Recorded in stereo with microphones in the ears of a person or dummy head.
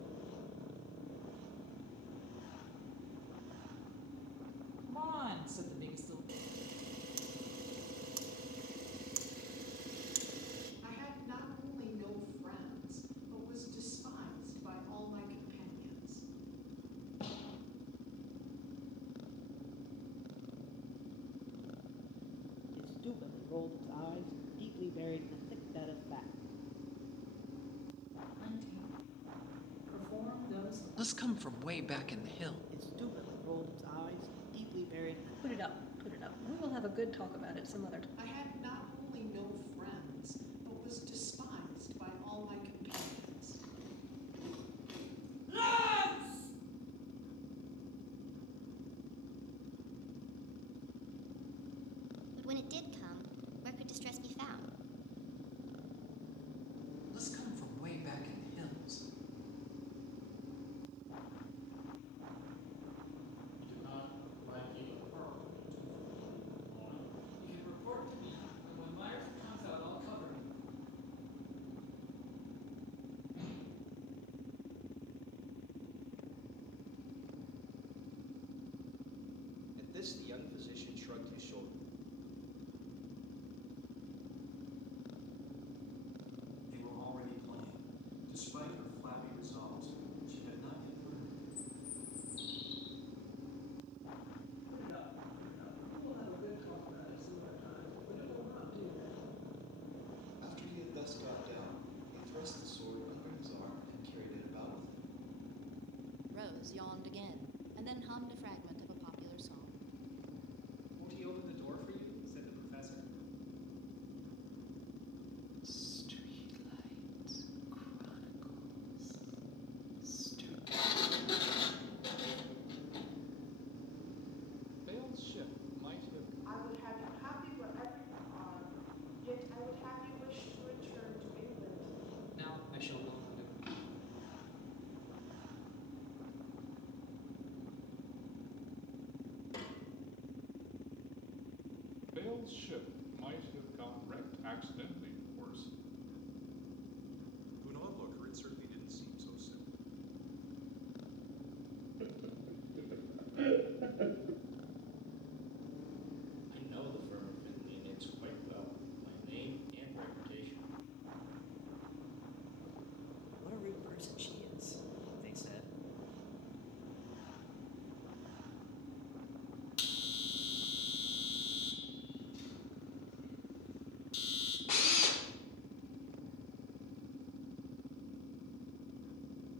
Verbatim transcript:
Come on, said the biggest little pig. I had not only no friends, but was despised by all my companions. It stupidly rolled its eyes, deeply buried in a thick bed of fat. Perform those. Let's come from way back in the hill. It stupidly rolled its eyes, deeply buried. Put it up, put it up. We will have a good talk about it some other time. I had not only no friends, but was despised by all my companions. Lads! But when it did come, where could distress be found? Let's come from way back in the hills. We do not like you a pearl. You can report to me, and when Myers comes out, I'll cover him. At this, the young physician shrugged his shoulders. Despite her flabby resolves, she had not yet learned. Put it up, put it up. We'll have a good talk about it some other time, but it will not do that. After he had thus got down, he thrust the sword under his arm and carried it about with him. Rose yawned again, and then hummed a fragment of a popular song. Won't he open the door for you? Said the professor. Bale's ship might have got wrecked accidentally, of course. To an onlooker, it certainly didn't seem so simple. I know the firm of Finley and Ince quite well, my name and reputation. What a rude person she is, they said.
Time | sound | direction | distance
4.9 | a woman speaking | 25° right (ahead or behind) | 1.2 m
6.3 | a camera shutter | 35° right (ahead or behind) | 1.0 m
10.8 | a woman speaking | 20° right (ahead or behind) | 7 m
17.2 | a gunshot | 30° left (ahead or behind) | 1.5 m
22.8 | a man speaking | 25° left (ahead or behind) | 0.7 m
28.4 | a woman speaking | 70° left (ahead or behind) | 3.5 m
31.0 | a woman speaking | 5° right (ahead or behind) | 0.6 m
32.7 | a man speaking | 60° right (ahead or behind) | 0.7 m
35.4 | a woman speaking | 5° right (ahead or behind) | 1.4 m
38.2 | a woman speaking | 45° right (ahead or behind) | 4 m
42.9 | chewing | 15° left (ahead or behind) | 3.5 m
45.5 | a shout | 20° right (ahead or behind) | 7 m
52.4 | a woman speaking | 70° right (ahead or behind) | 0.8 m
57.1 | a woman speaking | 70° left (ahead or behind) | 3 m
63.6 | a man speaking | 80° left | 3 m
67.4 | a man speaking | 85° left | 3.5 m
73.3 | a whoosh | 25° left (ahead or behind) | 6.5 m
79.8 | a man speaking | 25° right (ahead or behind) | 2 m
86.7 | a man speaking | 90° left | 7.5 m
91.5 | a bird | 65° left (ahead or behind) | 3.5 m
94.7 | a woman speaking | 85° left | 3.5 m
100.4 | a man speaking | 30° right (ahead or behind) | 5 m
106.3 | a woman speaking | 65° right (ahead or behind) | 0.8 m
111.0 | a man speaking | 60° left (ahead or behind) | 3 m
115.6 | whispering | 10° left (ahead or behind) | 1.6 m
120.7 | a sliding door | 25° left (ahead or behind) | 1.0 m
124.9 | a man speaking | 25° right (ahead or behind) | 0.7 m
126.5 | a woman speaking | 10° left (ahead or behind) | 3.5 m
132.3 | a man speaking | 45° left (ahead or behind) | 3.5 m
133.6 | a drawer | 20° left (ahead or behind) | 5 m
139.5 | a snare drum | 30° left (ahead or behind) | 2.5 m
142.1 | a man speaking | 15° right (ahead or behind) | 1.6 m
147.6 | a man speaking | 55° right (ahead or behind) | 1.1 m
152.0 | laughter | 45° right (ahead or behind) | 0.5 m
156.5 | a man speaking | 35° right (ahead or behind) | 4 m
163.4 | a man speaking | 45° left (ahead or behind) | 1.0 m
169.8 | a bell | 85° left | 2.5 m
174.7 | a drill | 40° left (ahead or behind) | 3 m